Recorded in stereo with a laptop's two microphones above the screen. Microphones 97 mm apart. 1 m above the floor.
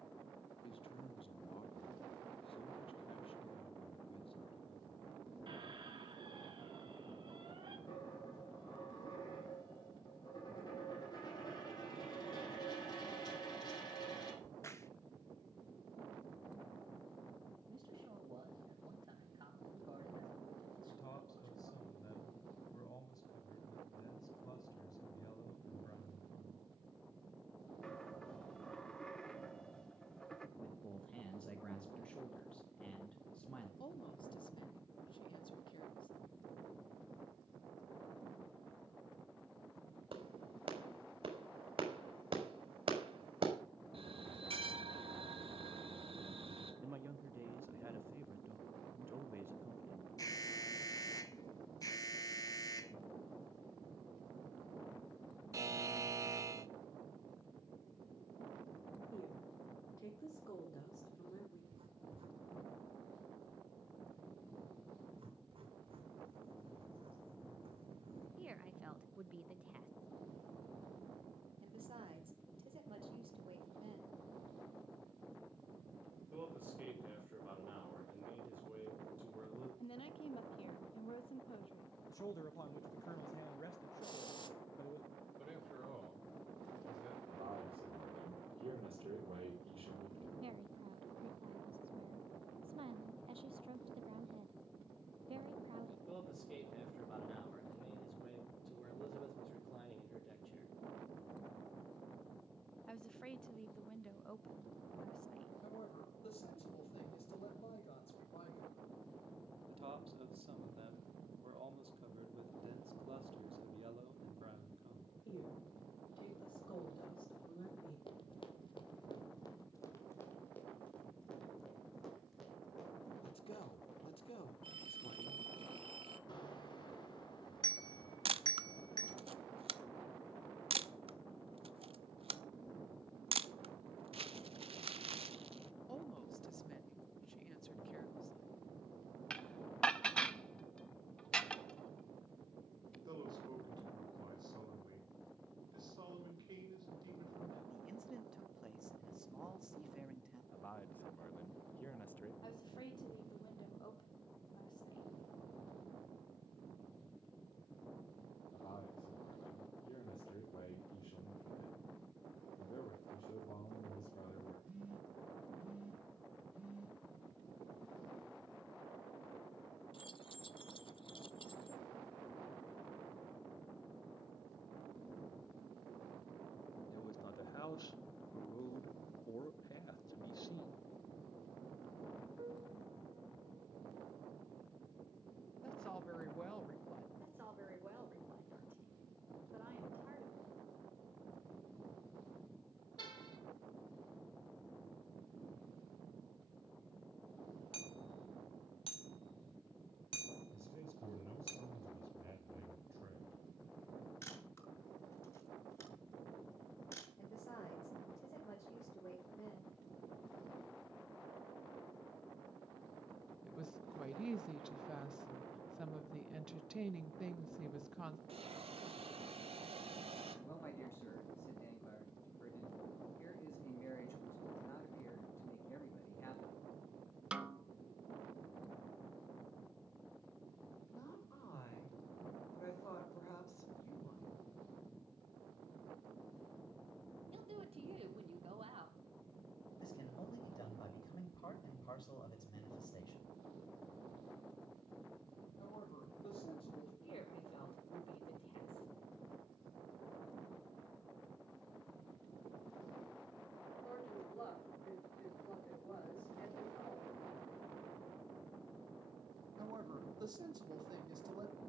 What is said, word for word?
His turn was a water, so much crashing around on the right side of the building. Mister Shaw was, at one time, commonly regarded as a multi-disciplinary Tops of watch some of them were almost covered with dense clusters of yellow and brown fur. With both hands I grasped her shoulders, and, smiling, "Almost as many," she answered carelessly. In my younger days I had a favorite dog, which always accompanied me. Here, take this gold dust from my wreath. Here, I felt, would be the test. And besides, 'tisn't much use to wait for Ben. Philip escaped after about an hour and made his way to where Liz... And then I came up here and wrote some poetry. The shoulder upon which the colonel's hand rested shook a little, but it was... But after all, was that... Bowing, said Morgan. Here, Nestor, why, you should read it. Very proud, replied Missus Ware, smiling as she stroked the brown head. Very proud and... Philip escaped after about an hour and made his way to where Elizabeth was reclining in her deck chair. I was afraid to leave the window open last night. However, the sensible thing is to let bygones be bygones. The tops of some of them were almost covered with dense clusters of yellow and brown comb. Here, take this gold dust from my wreath. Let's go, let's go, she exclaimed. Almost as many, she answered carelessly. Philip spoke into the reply sullenly. This Solomon Kane is a demon from... The incident took place in a small seafaring town. Abide, said Merlin. Here, Nestor. I was afraid to leave the window open last night. Abide, said Merlin. Here, Nestor, why, you shall not forget. And therewith he showed Balin where his brother were. There was not a house, a road, or a path to be seen. That's all very well, replied. That's all very well, replied D'Artagnan. But I am tired of it. His face bore no signs of this mad-lightning trail. And besides, 'tisn't much use to wait for Ben. It was quite easy to fasten some of the entertaining things he was con... Well, my dear sir, said Danglars to Bertrand, here is a marriage which does not appear to make everybody happy. Not I, but I thought perhaps you might. He'll do it to you when you go out. This can only be done by becoming part and parcel of its manifestation. However, the sensible... Here, I felt, would be the test. Sergeant's bluff, if, if bluff it was, had been called. However, the sensible thing is to let...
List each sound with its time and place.
0.6 s a man speaking: 65° left (ahead or behind), 1.1 m
5.5 s a squeak: 55° right (ahead or behind), 4 m
7.9 s a dropped coin: 45° left (ahead or behind), 6 m
14.4 s a crack: 30° left (ahead or behind), 0.8 m
17.7 s a man speaking: 50° right (ahead or behind), 5 m
20.9 s a man speaking: 40° left (ahead or behind), 6 m
27.8 s a dropped coin: 5° left (ahead or behind), 0.7 m
30.6 s a man speaking: 10° left (ahead or behind), 0.9 m
33.8 s a woman speaking: 55° left (ahead or behind), 1.5 m
40.1 s a clap: 65° right (ahead or behind), 4.5 m
43.9 s a bell: 70° right (ahead or behind), 2.5 m
46.8 s a man speaking: 25° right (ahead or behind), 0.6 m
50.2 s an alarm: 35° left (ahead or behind), 1.0 m
55.5 s a buzzer: 30° right (ahead or behind), 0.7 m
59.1 s a woman speaking: 35° left (ahead or behind), 3 m
61.7 s writing: 65° right (ahead or behind), 3 m
68.4 s a woman speaking: 10° right (ahead or behind), 0.6 m
71.6 s a woman speaking: 65° right (ahead or behind), 3 m
76.3 s a man speaking: 20° right (ahead or behind), 3.5 m
79.8 s a woman speaking: 70° left (ahead or behind), 1.3 m
82.1 s a man speaking: 35° left (ahead or behind), 0.9 m
84.0 s a hiss: 50° left (ahead or behind), 1.0 m
85.4 s a man speaking: 5° right (ahead or behind), 4.5 m
87.3 s a man speaking: 75° right (ahead or behind), 3 m
90.4 s a woman speaking: 70° right (ahead or behind), 0.7 m
96.1 s a man speaking: 5° left (ahead or behind), 4 m
102.9 s a woman speaking: 10° left (ahead or behind), 0.6 m
105.6 s a woman speaking: 80° left, 4.5 m
109.7 s a man speaking: 75° right (ahead or behind), 2 m
115.2 s a woman speaking: 55° left (ahead or behind), 6.5 m
118.1 s running footsteps: 60° left (ahead or behind), 1.9 m; by 124.1 s 10° right (ahead or behind), 5 m
123.2 s a man speaking: 75° left (ahead or behind), 2 m
124.6 s a phone ringing: 65° right (ahead or behind), 1.0 m
126.3 s a bicycle bell: 50° left (ahead or behind), 2 m
128.2 s a camera shutter: 75° right (ahead or behind), 0.7 m
134.1 s crumpling: 75° right (ahead or behind), 0.5 m
135.9 s a woman speaking: 5° left (ahead or behind), 1.2 m
139.3 s dishes clattering: 10° left (ahead or behind), 0.6 m
143.1 s a man speaking: 50° right (ahead or behind), 4 m
147.7 s a man speaking: 5° right (ahead or behind), 1.7 m
150.5 s a man speaking: 20° left (ahead or behind), 0.6 m
152.4 s a woman speaking: 45° left (ahead or behind), 3 m
158.5 s a man speaking: 45° left (ahead or behind), 2.5 m
164.7 s a phone buzzing: 10° right (ahead or behind), 2.5 m
169.9 s keys jangling: 60° left (ahead or behind), 0.6 m
176.9 s a man speaking: 40° left (ahead or behind), 1.2 m
182.4 s a piano: 50° right (ahead or behind), 1.2 m
185.6 s a woman speaking: 10° left (ahead or behind), 1.4 m
187.2 s a woman speaking: 20° right (ahead or behind), 3.5 m
193.0 s a car horn: 45° left (ahead or behind), 6.5 m
197.7 s hammering: 70° left (ahead or behind), 3.5 m
200.5 s a man speaking: 30° right (ahead or behind), 5 m
204.2 s a camera shutter: 25° left (ahead or behind), 6.5 m
207.2 s a woman speaking: 30° left (ahead or behind), 3 m
213.4 s a woman speaking: 10° right (ahead or behind), 0.8 m
218.3 s a hiss: 80° right, 2.5 m
220.4 s a man speaking: 25° left (ahead or behind), 1.8 m
227.3 s a snare drum: 10° right (ahead or behind), 0.8 m
230.9 s a woman speaking: 30° left (ahead or behind), 3.5 m
237.3 s a woman speaking: 80° right, 2.5 m
239.8 s a man speaking: 45° left (ahead or behind), 5 m
245.6 s a woman speaking: 65° left (ahead or behind), 2 m
247.0 s a woman speaking: 75° left (ahead or behind), 4.5 m
253.8 s a woman speaking: 15° left (ahead or behind), 5.5 m
259.6 s a woman speaking: 45° right (ahead or behind), 1.6 m